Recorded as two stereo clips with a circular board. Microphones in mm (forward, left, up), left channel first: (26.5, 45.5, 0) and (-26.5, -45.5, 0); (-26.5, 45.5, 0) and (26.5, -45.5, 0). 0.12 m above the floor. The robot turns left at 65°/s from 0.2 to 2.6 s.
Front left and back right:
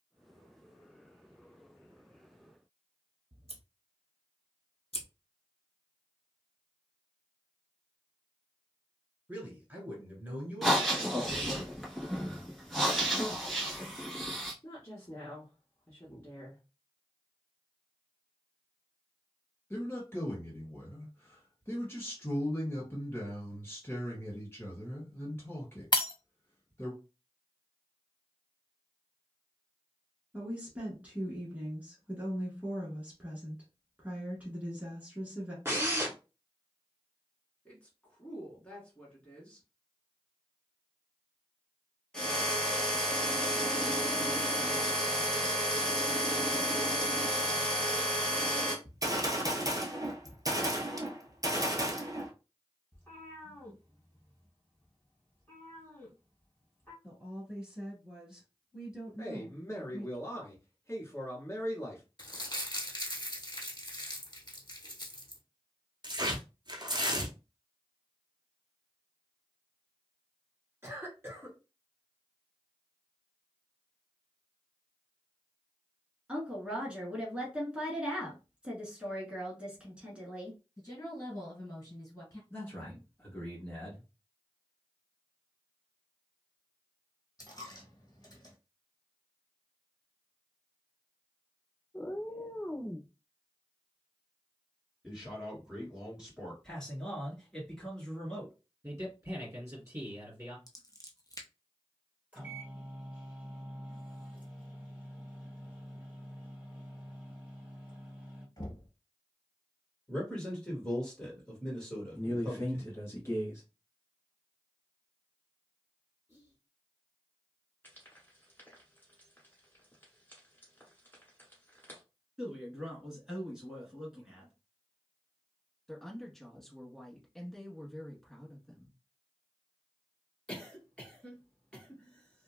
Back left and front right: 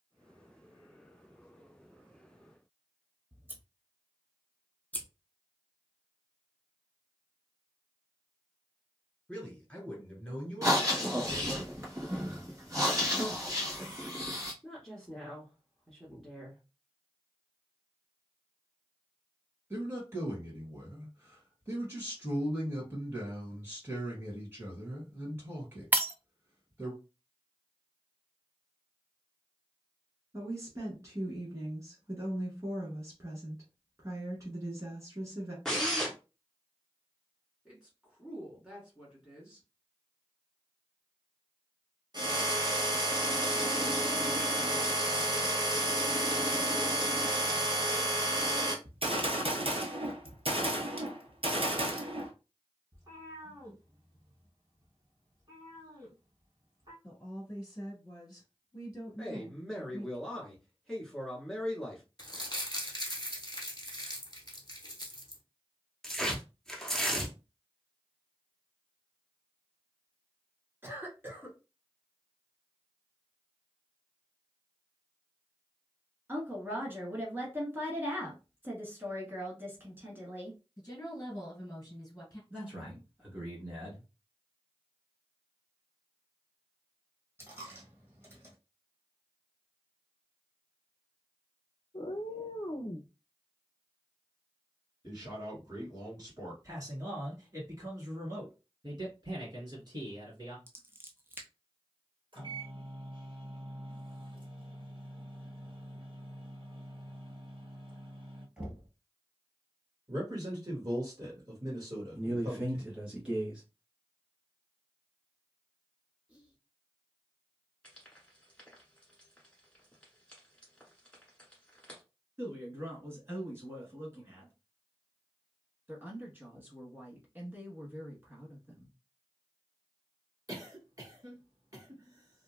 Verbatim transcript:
Really, I wouldn't have known you were. Not just now. I shouldn't dare. They're not going anywhere. They were just strolling up and down, staring at each other and talking. They're... But we spent two evenings with only four of us present prior to the disastrous event. It's cruel, that's what it is. So all they said was, we don't know. Hey, marry we... will I. Hey, for a merry life. Uncle Roger would have let them fight it out, said the story girl discontentedly. The general level of emotion is what counts. That's right, agreed Ned. It shot out great long spark. Passing on, it becomes remote. They dip pannikins of tea out of the... Representative Volstead of Minnesota nearly fainted as he gazed. Sylvia Grant was always worth looking at. Their underjaws were white, and they were very proud of them.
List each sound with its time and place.
3.3 s scissors: 130° right, 0.8 m
4.9 s scissors: 45° left, 0.7 m
9.3 s a man speaking: 175° right, 1.5 m
10.6 s breathing: 30° right, 1.3 m
14.6 s a woman speaking: 25° left, 1.3 m
19.7 s a man speaking: straight ahead, 2 m
25.9 s breaking glass: 15° left, 0.7 m
30.3 s a woman speaking: 60° right, 1.3 m
35.6 s a drill: 160° right, 1.0 m
37.6 s a woman speaking: 5° left, 1.6 m
42.1 s a drill: 20° right, 1.2 m
48.9 s a gunshot: 70° right, 0.7 m
52.9 s a cat meowing: 15° right, 1.8 m
57.0 s a woman speaking: 165° left, 1.2 m
59.2 s a man speaking: 40° left, 1.1 m
62.2 s crumpling: 90° left, 0.9 m
66.0 s tearing paper: 155° right, 0.7 m
70.8 s a cough: 95° right, 1.2 m
76.3 s a woman speaking: 65° right, 1.1 m
80.8 s a woman speaking: 85° left, 1.8 m
82.5 s a man speaking: 5° left, 1.5 m
87.4 s a dropped coin: 5° left, 1.3 m
91.9 s a cat meowing: 130° left, 0.6 m
95.0 s a man speaking: 40° right, 2 m
96.6 s a man speaking: 25° right, 1.7 m
98.8 s a man speaking: 75° right, 2 m
100.7 s scissors: 5° left, 0.7 m
102.3 s a microwave: 50° right, 1.5 m
108.6 s knocking: 15° left, 1.4 m
110.1 s a man speaking: 20° right, 1.8 m
112.2 s a man speaking: 10° left, 1.7 m
116.3 s whispering: 125° right, 1.2 m
117.8 s frying: 65° left, 1.4 m
122.4 s a man speaking: 45° right, 1.2 m
125.9 s a woman speaking: 25° right, 1.1 m
130.5 s a cough: 20° right, 1.6 m